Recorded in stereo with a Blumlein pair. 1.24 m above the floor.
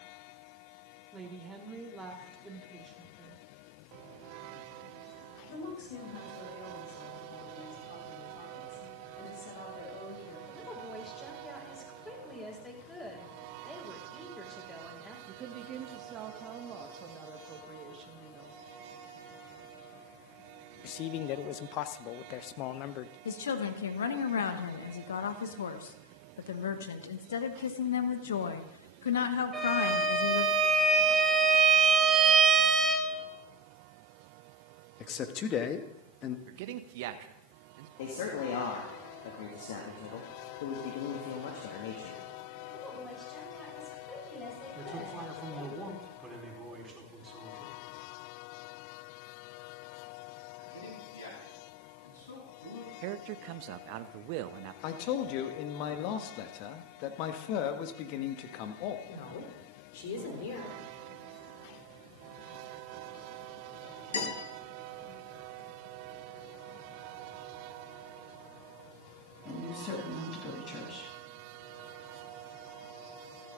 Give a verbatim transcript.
Lady Henry laughed impatiently. The monks knew how to put illness on the popular topics, and had set out their own eager. Little boys jumped out as quickly as they could. They were eager to go and help. You could begin to sell town lots on that appropriation, you know. Perceiving that it was impossible with their small number, his children came running around him as he got off his horse. But the merchant, instead of kissing them with joy, could not help crying as he looked. Except today, and you're getting theatrical. They certainly are, agreed Snapping-Turtle, who was beginning to feel much better nature. Little boys jumped out as quickly as they could. They took fire from the warmth, but in a boyish looking soldier. Character comes up out of the will and I told you in my last letter that my fur was beginning to come off. No, she isn't here. And you certainly don't go to church.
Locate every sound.
1.1 s a woman speaking: 10° right, 2.5 m
5.5 s a woman speaking: 50° left, 8 m
10.5 s a woman speaking: 10° left, 5.5 m
15.3 s a woman speaking: 30° right, 1.5 m
20.8 s a man speaking: 40° left, 0.8 m
23.2 s a woman speaking: 65° left, 1.1 m
29.5 s a violin: 15° right, 2.5 m
35.0 s a man speaking: 30° left, 1.4 m
36.5 s a man speaking: 50° right, 1.2 m
38.0 s a man speaking: 55° left, 2.5 m
42.6 s a woman speaking: 15° left, 6.5 m
44.8 s a man speaking: 20° right, 4.5 m
50.6 s a man speaking: 65° left, 9 m
53.0 s a man speaking: 45° right, 0.9 m
54.8 s a man speaking: 45° left, 1.6 m
59.1 s a woman speaking: 55° left, 3.5 m
64.1 s a guitar: 70° left, 9.5 m
69.5 s a woman speaking: 30° left, 7.5 m